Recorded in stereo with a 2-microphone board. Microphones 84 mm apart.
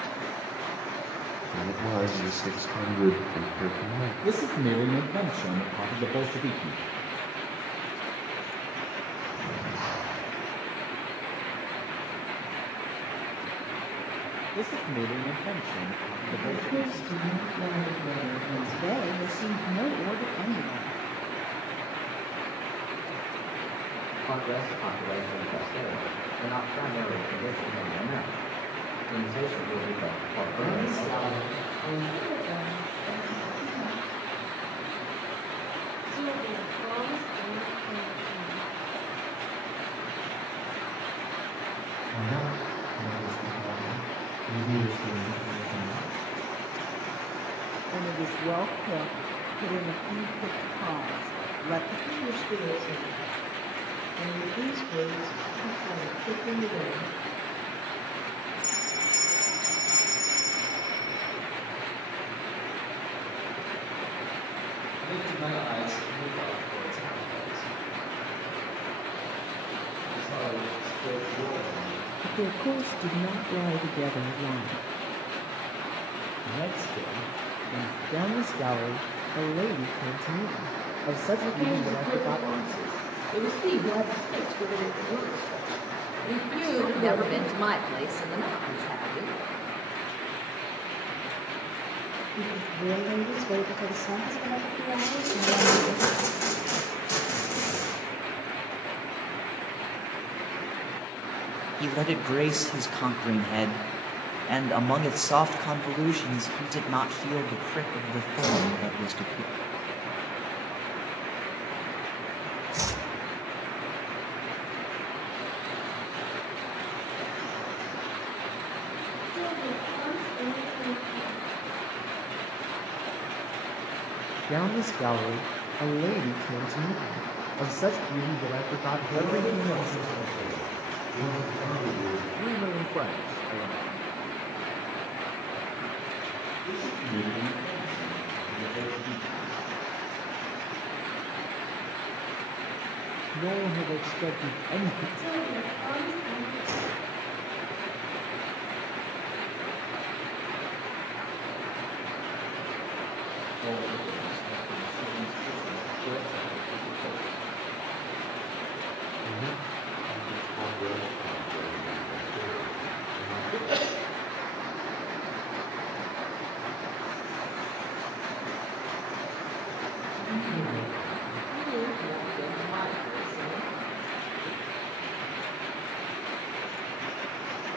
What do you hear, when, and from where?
1.5 s a man speaking: 20° right (ahead or behind), 1.0 m
4.2 s a man speaking: 50° right (ahead or behind), 0.8 m
9.3 s breathing: 20° left (ahead or behind), 4.5 m
14.5 s a man speaking: 15° left (ahead or behind), 0.5 m
16.3 s a woman speaking: 50° right (ahead or behind), 3 m
18.5 s a woman speaking: 30° left (ahead or behind), 0.7 m
24.3 s a man speaking: 55° left (ahead or behind), 2.5 m
30.6 s a man speaking: 65° left (ahead or behind), 3.5 m
32.1 s a woman speaking: 80° right, 3 m
36.1 s a woman speaking: 55° right (ahead or behind), 1.3 m
42.1 s a man speaking: 15° right (ahead or behind), 4 m
47.9 s a woman speaking: 30° right (ahead or behind), 0.7 m
52.1 s a woman speaking: 5° left (ahead or behind), 2.5 m
58.6 s a bell: 60° right (ahead or behind), 2 m
65.0 s a man speaking: 40° left (ahead or behind), 6.5 m
70.1 s a man speaking: 65° left (ahead or behind), 6.5 m
72.2 s a woman speaking: 25° left (ahead or behind), 0.5 m
76.5 s a man speaking: 25° left (ahead or behind), 0.7 m
78.1 s a man speaking: 30° right (ahead or behind), 0.6 m
81.4 s a woman speaking: 20° right (ahead or behind), 2 m
86.5 s a woman speaking: 5° right (ahead or behind), 1.7 m
92.4 s a woman speaking: 35° right (ahead or behind), 2 m
95.0 s tape being pulled: 30° left (ahead or behind), 2.5 m
101.8 s a man speaking: 5° right (ahead or behind), 0.9 m
108.4 s a gunshot: 50° left (ahead or behind), 1.0 m
112.7 s chopping: 40° right (ahead or behind), 0.7 m
119.3 s a woman speaking: 90° left, 5.5 m
124.5 s a man speaking: 30° left (ahead or behind), 0.8 m
129.0 s a man speaking: 65° left (ahead or behind), 7 m
132.3 s a man speaking: 35° right (ahead or behind), 0.8 m
136.6 s a man speaking: 85° left, 3.5 m
143.3 s a man speaking: 40° right (ahead or behind), 0.6 m
145.2 s a woman speaking: 30° right (ahead or behind), 2 m
146.7 s a gunshot: 30° right (ahead or behind), 0.5 m
153.6 s a man speaking: 70° right (ahead or behind), 2.5 m
159.2 s a man speaking: 20° left (ahead or behind), 1.0 m
160.6 s a man speaking: 25° left (ahead or behind), 3.5 m
163.5 s a sneeze: 85° right, 2 m
170.1 s a man speaking: 85° left, 5.5 m
171.5 s a woman speaking: 70° right (ahead or behind), 1.9 m